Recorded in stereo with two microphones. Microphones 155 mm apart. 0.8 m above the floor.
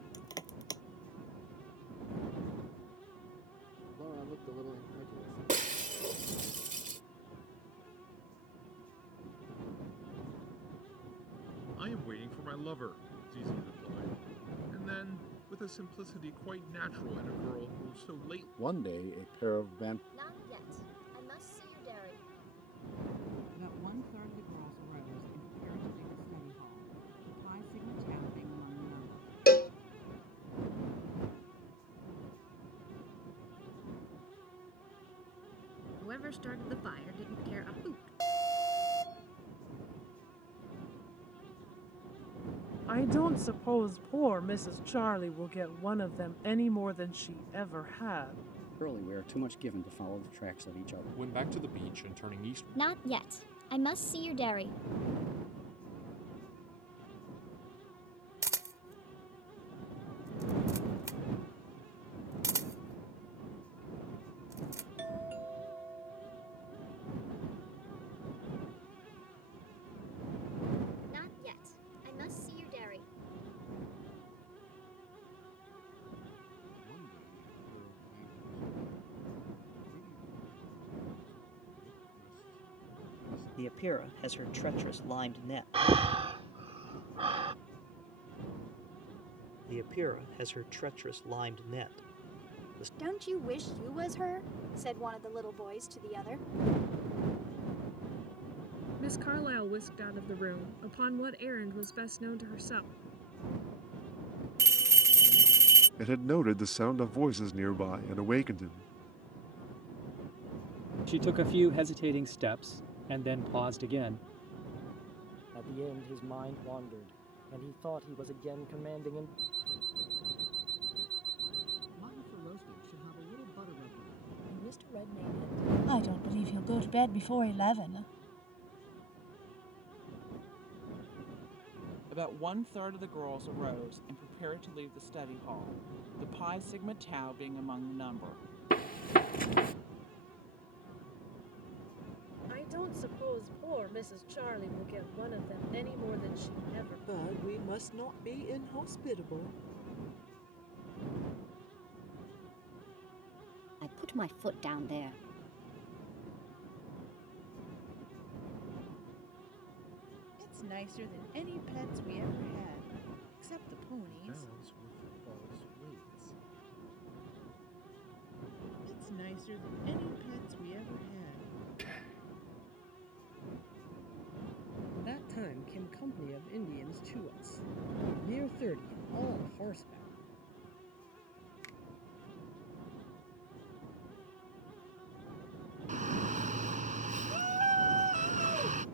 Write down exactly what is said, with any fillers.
Well, I looked a little incredulous. I am waiting for my lover, Zizi replied. And then, with a simplicity quite natural in a girl who was so late. One day, a pair of band. Not yet. I must see you, Derry. About one third of the girls arose and prepared to leave the study hall, the Pi Sigma Tau being among the number. Whoever started the fire didn't care a hoot. I don't suppose poor Missus Charlie will get one of them any more than she ever had. Early, we are too much given to follow the tracks of each other. Went back to the beach and turning east. Not yet. I must see your Derry. The Apira has her treacherous limed net. The Apira has her treacherous limed net. The Don't you wish you was her? Said one of the little boys to the other. Miss Carlyle whisked out of the room, upon what errand was best known to herself. It had noted the sound of voices nearby and awakened him. She took a few hesitating steps, and then paused again. At the end, his mind wandered, and he thought he was again commanding in... Mutton for roasting should have a little butter rubbed on it. And Mister Redmayne... I don't believe he'll go to bed before eleven. About one-third of the girls arose and prepared to leave the study hall, the Pi Sigma Tau being among the number. I don't suppose poor Missus Charlie will get one of them any more than she ever. But we must not be inhospitable. I put my foot down there. It's nicer than any pets we ever had, except the ponies. Bells with false weights. It's nicer than any pets we ever had. That time came a company of Indians to us, near thirty, all on horseback.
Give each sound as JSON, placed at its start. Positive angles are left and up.
{"t": 0.1, "sound": "crushing", "side_deg": 25}
{"t": 4.0, "sound": "a man speaking", "side_deg": -35}
{"t": 5.5, "sound": "breaking glass", "side_deg": -55}
{"t": 11.8, "sound": "a man speaking", "side_deg": 5}
{"t": 18.6, "sound": "a man speaking", "side_deg": 35}
{"t": 20.1, "sound": "a woman speaking", "side_deg": -25}
{"t": 23.5, "sound": "a woman speaking", "side_deg": -75}
{"t": 29.5, "sound": "a cowbell", "side_deg": 75}
{"t": 36.0, "sound": "a woman speaking", "side_deg": 0}
{"t": 38.2, "sound": "an alarm", "side_deg": 25}
{"t": 42.9, "sound": "a woman speaking", "side_deg": 15}
{"t": 48.8, "sound": "a man speaking", "side_deg": 55}
{"t": 51.2, "sound": "a man speaking", "side_deg": -55}
{"t": 52.8, "sound": "a woman speaking", "side_deg": 35}
{"t": 58.4, "sound": "a camera shutter", "side_deg": -20}
{"t": 65.0, "sound": "a doorbell", "side_deg": -15}
{"t": 71.1, "sound": "a woman speaking", "side_deg": -75}
{"t": 76.8, "sound": "a man speaking", "side_deg": 65}
{"t": 83.6, "sound": "a man speaking", "side_deg": 45}
{"t": 85.7, "sound": "breathing", "side_deg": -35}
{"t": 89.7, "sound": "a man speaking", "side_deg": -55}
{"t": 93.0, "sound": "a woman speaking", "side_deg": 0}
{"t": 99.0, "sound": "a woman speaking", "side_deg": -85}
{"t": 101.8, "sound": "a clink", "side_deg": -30}
{"t": 104.6, "sound": "a bell", "side_deg": -20}
{"t": 106.0, "sound": "a man speaking", "side_deg": 0}
{"t": 111.1, "sound": "a man speaking", "side_deg": -40}
{"t": 115.5, "sound": "a man speaking", "side_deg": -10}
{"t": 119.4, "sound": "an alarm clock", "side_deg": -70}
{"t": 122.0, "sound": "a man speaking", "side_deg": -40}
{"t": 124.5, "sound": "a woman speaking", "side_deg": 50}
{"t": 125.9, "sound": "a woman speaking", "side_deg": 40}
{"t": 132.1, "sound": "a woman speaking", "side_deg": -40}
{"t": 138.7, "sound": "a gunshot", "side_deg": 65}
{"t": 142.5, "sound": "a woman speaking", "side_deg": -75}
{"t": 147.1, "sound": "a woman speaking", "side_deg": 75}
{"t": 153.8, "sound": "a woman speaking", "side_deg": -45}
{"t": 160.4, "sound": "a woman speaking", "side_deg": -60}
{"t": 164.1, "sound": "a man speaking", "side_deg": -5}
{"t": 168.9, "sound": "a woman speaking", "side_deg": 55}
{"t": 171.8, "sound": "whispering", "side_deg": 5}
{"t": 174.9, "sound": "a man speaking", "side_deg": 85}
{"t": 181.6, "sound": "a finger snap", "side_deg": 20}
{"t": 185.9, "sound": "a shout", "side_deg": -50}